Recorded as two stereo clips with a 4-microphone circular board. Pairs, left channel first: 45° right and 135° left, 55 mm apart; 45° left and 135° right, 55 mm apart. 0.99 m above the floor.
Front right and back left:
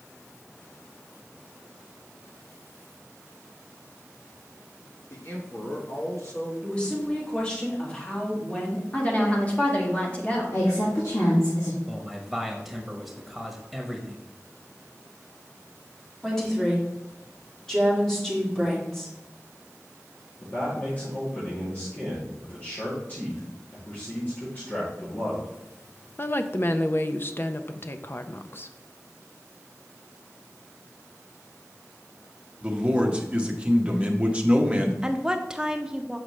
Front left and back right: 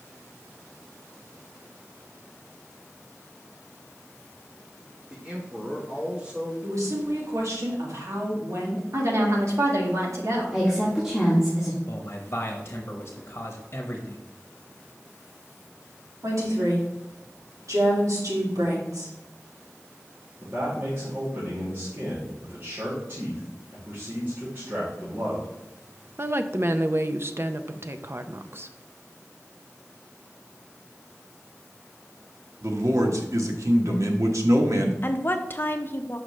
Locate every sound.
5.1 s a man speaking: 70° right, 2 m
6.6 s a woman speaking: 115° right, 1.8 m
8.9 s a woman speaking: 110° right, 1.7 m
10.5 s a woman speaking: 55° right, 1.8 m
11.9 s a man speaking: 45° left, 1.1 m
16.2 s a woman speaking: 125° right, 2.5 m
20.4 s a man speaking: 100° right, 2.5 m
26.2 s a woman speaking: 95° right, 0.5 m
32.6 s a man speaking: 155° right, 1.0 m
35.0 s a woman speaking: 65° left, 0.6 m